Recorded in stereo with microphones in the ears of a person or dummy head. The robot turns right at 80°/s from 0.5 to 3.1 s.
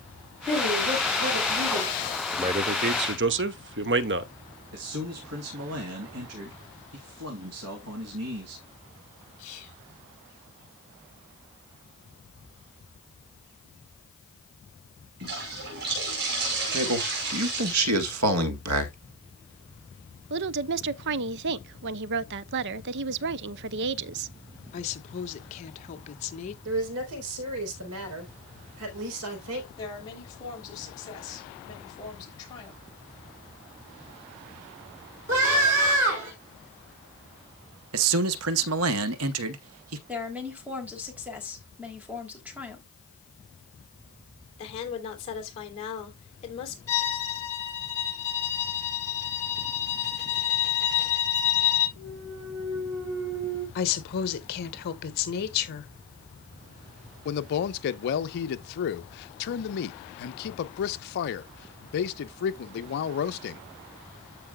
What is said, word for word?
Might implicate Sir Joseph, it might not. As soon as Prince Milan entered, he flung himself on his knees. Mabel, do you think she is falling back? Little did Mister Quiney think, when he wrote that letter, that he was writing for the ages. I suppose it can't help its nature. There is nothing serious the matter. At least I think. There are many forms of success, many forms of triumph. As soon as Prince Milan entered, he... There are many forms of success, many forms of triumph. The hand would not satisfy now. It must... I suppose it can't help its nature. When the bones get well heated through, turn the meat and keep a brisk fire, basted frequently while roasting.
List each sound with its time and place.
0.5 s a woman speaking: 170° left, 6.5 m; by 2.0 s 75° right, 6.5 m
2.3 s a man speaking: 170° right, 0.9 m; by 4.3 s 105° right, 0.9 m
4.7 s a man speaking: 80° right, 2.5 m
9.4 s whispering: 40° left (ahead or behind), 6 m
15.2 s a toilet flushing: 55° right (ahead or behind), 5.5 m
16.7 s a man speaking: 85° right, 1.8 m
20.3 s a woman speaking: 60° right (ahead or behind), 0.6 m
24.7 s a woman speaking: 40° left (ahead or behind), 1.4 m
26.6 s a woman speaking: 85° right, 4 m
29.8 s a woman speaking: 25° left (ahead or behind), 5.5 m
35.3 s a scream: 65° right (ahead or behind), 4.5 m
37.9 s a man speaking: 75° right (ahead or behind), 1.0 m
40.1 s a woman speaking: 10° right (ahead or behind), 3 m
44.6 s a woman speaking: 30° left (ahead or behind), 3.5 m
46.9 s a violin: 20° left (ahead or behind), 6 m
52.0 s a clunk: 85° right, 4 m
53.8 s a woman speaking: 55° left (ahead or behind), 1.5 m
57.2 s a man speaking: 60° left (ahead or behind), 1.0 m